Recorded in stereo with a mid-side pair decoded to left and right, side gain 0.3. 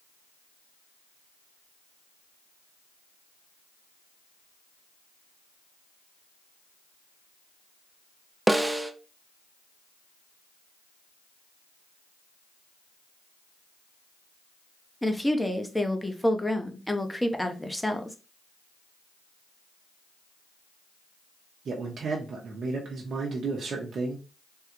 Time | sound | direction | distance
8.5 | a snare drum | 15° right | 0.5 m
15.0 | a woman speaking | 10° left | 0.8 m
21.6 | a man speaking | 70° right | 0.8 m